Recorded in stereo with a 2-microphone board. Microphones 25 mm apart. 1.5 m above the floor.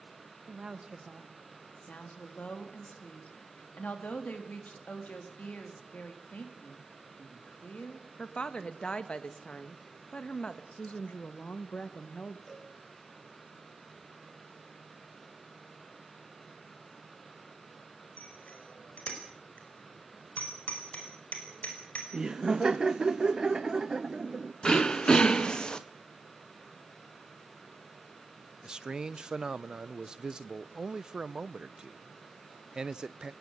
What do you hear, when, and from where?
0.5 s a woman speaking: 40° right (ahead or behind), 1.6 m
1.8 s a woman speaking: 80° left, 3.5 m
8.2 s a woman speaking: 45° left (ahead or behind), 1.7 m
10.7 s a woman speaking: 65° left (ahead or behind), 1.6 m
12.5 s a cowbell: 20° left (ahead or behind), 6 m
18.2 s a bicycle bell: 85° left, 5 m
22.1 s laughter: 30° right (ahead or behind), 0.8 m
24.6 s throat clearing: 35° left (ahead or behind), 1.0 m
28.6 s a man speaking: 30° right (ahead or behind), 0.6 m